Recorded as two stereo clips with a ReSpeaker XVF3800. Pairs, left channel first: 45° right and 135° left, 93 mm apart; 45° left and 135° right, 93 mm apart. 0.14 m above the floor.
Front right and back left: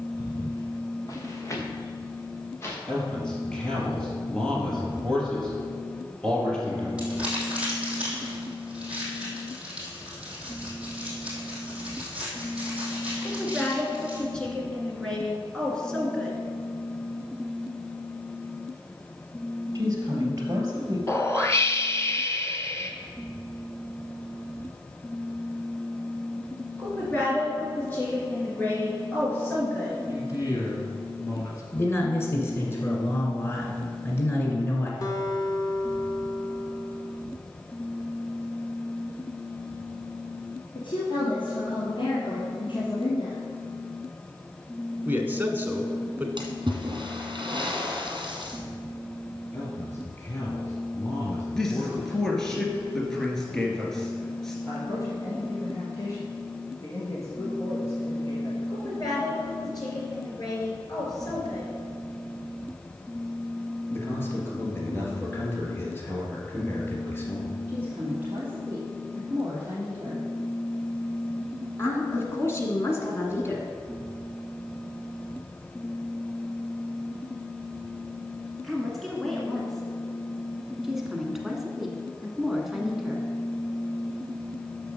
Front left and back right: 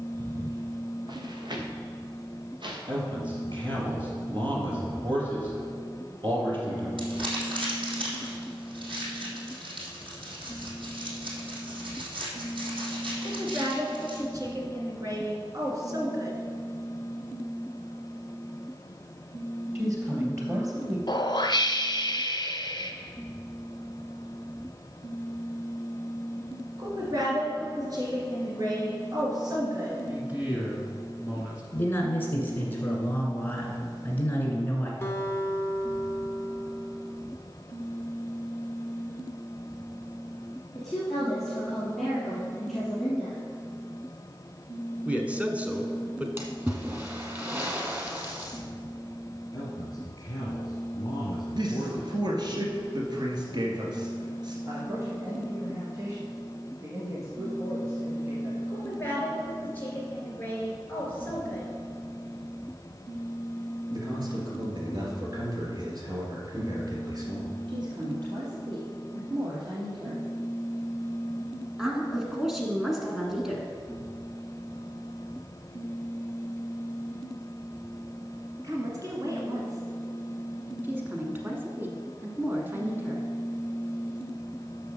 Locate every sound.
0.1 s footsteps: 90° right, 1.7 m; by 2.8 s 105° right, 3 m
2.9 s a man speaking: 125° right, 3 m
7.0 s crumpling: 150° right, 3 m
13.2 s a woman speaking: 120° right, 2.0 m
19.8 s a woman speaking: straight behind, 2.5 m
21.1 s a whoosh: 10° left, 0.8 m
26.8 s a woman speaking: 105° right, 2.5 m
30.1 s a man speaking: 70° right, 1.8 m
31.7 s a man speaking: 5° right, 1.7 m
35.0 s a guitar: 10° right, 0.8 m
40.8 s a woman speaking: 45° right, 3 m
45.0 s a man speaking: 170° left, 1.1 m
46.4 s a splash: 160° left, 1.9 m
49.5 s a man speaking: 10° left, 2.0 m
51.5 s a man speaking: 130° right, 1.8 m
54.6 s a man speaking: 90° right, 2 m
58.7 s a woman speaking: 15° right, 3 m
63.9 s a man speaking: 105° right, 3 m
67.7 s a woman speaking: 155° right, 3 m
71.8 s a woman speaking: 55° right, 1.6 m
78.6 s a woman speaking: 135° right, 1.6 m
80.8 s a woman speaking: 145° right, 1.1 m